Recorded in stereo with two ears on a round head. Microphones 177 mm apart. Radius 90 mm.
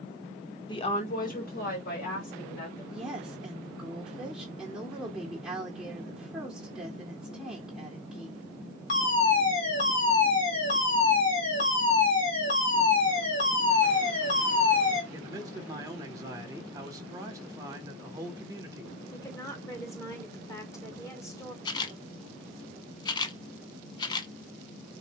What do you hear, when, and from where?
0.7 s a woman speaking: 20° left (ahead or behind), 0.8 m; by 2.8 s 50° left (ahead or behind), 3 m
2.9 s a woman speaking: 5° right (ahead or behind), 1.2 m
8.9 s a fire alarm: 40° left (ahead or behind), 2.5 m
15.1 s a man speaking: 20° right (ahead or behind), 1.3 m
19.1 s a woman speaking: 15° left (ahead or behind), 1.5 m
21.6 s a camera shutter: 25° left (ahead or behind), 0.5 m